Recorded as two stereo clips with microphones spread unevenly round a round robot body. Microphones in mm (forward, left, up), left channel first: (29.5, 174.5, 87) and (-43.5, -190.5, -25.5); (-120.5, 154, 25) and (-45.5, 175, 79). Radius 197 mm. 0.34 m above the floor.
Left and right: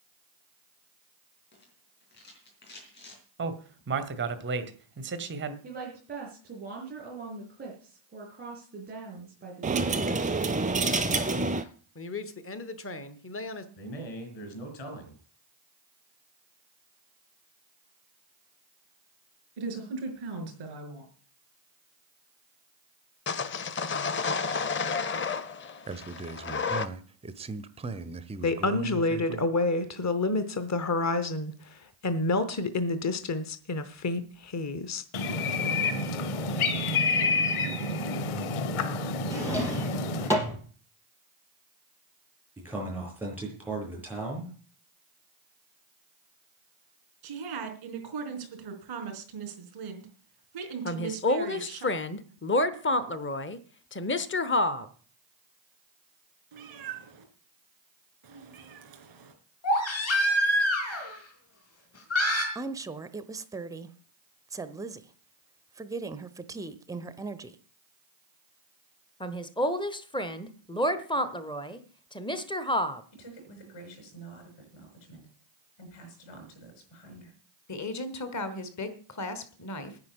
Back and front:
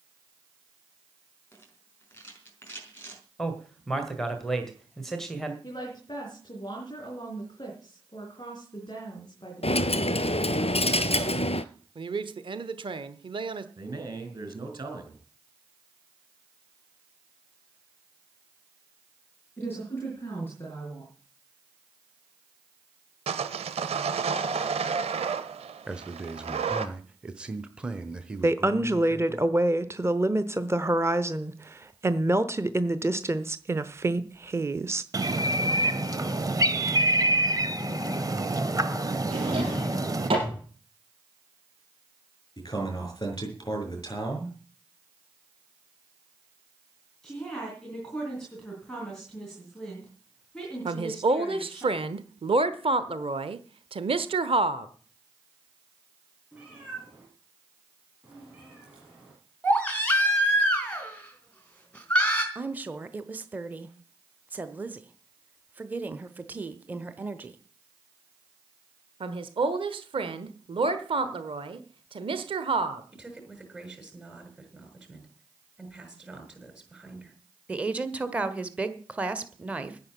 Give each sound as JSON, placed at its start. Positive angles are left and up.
{"t": 1.5, "sound": "a rattle", "azimuth_deg": 145, "distance_m": 5.0}
{"t": 3.4, "sound": "a man speaking", "azimuth_deg": -125, "distance_m": 1.8}
{"t": 5.6, "sound": "a woman speaking", "azimuth_deg": -165, "distance_m": 4.0}
{"t": 9.6, "sound": "a dropped coin", "azimuth_deg": 180, "distance_m": 0.6}
{"t": 11.9, "sound": "a man speaking", "azimuth_deg": 35, "distance_m": 1.2}
{"t": 13.8, "sound": "a man speaking", "azimuth_deg": 55, "distance_m": 4.5}
{"t": 19.6, "sound": "a woman speaking", "azimuth_deg": -105, "distance_m": 5.0}
{"t": 23.3, "sound": "sawing", "azimuth_deg": 10, "distance_m": 0.5}
{"t": 25.9, "sound": "a man speaking", "azimuth_deg": -120, "distance_m": 1.0}
{"t": 28.4, "sound": "a woman speaking", "azimuth_deg": 120, "distance_m": 0.9}
{"t": 35.1, "sound": "a bird", "azimuth_deg": 80, "distance_m": 1.2}
{"t": 39.3, "sound": "a drawer", "azimuth_deg": -5, "distance_m": 3.5}
{"t": 42.6, "sound": "a man speaking", "azimuth_deg": 175, "distance_m": 6.0}
{"t": 47.2, "sound": "a woman speaking", "azimuth_deg": -90, "distance_m": 3.5}
{"t": 50.9, "sound": "a woman speaking", "azimuth_deg": 15, "distance_m": 1.0}
{"t": 56.5, "sound": "a cat meowing", "azimuth_deg": -75, "distance_m": 3.0}
{"t": 59.6, "sound": "a baby crying", "azimuth_deg": 135, "distance_m": 3.5}
{"t": 62.5, "sound": "a woman speaking", "azimuth_deg": -115, "distance_m": 0.9}
{"t": 69.2, "sound": "a woman speaking", "azimuth_deg": -15, "distance_m": 1.2}
{"t": 73.1, "sound": "a woman speaking", "azimuth_deg": 100, "distance_m": 7.0}
{"t": 77.7, "sound": "a woman speaking", "azimuth_deg": 125, "distance_m": 1.9}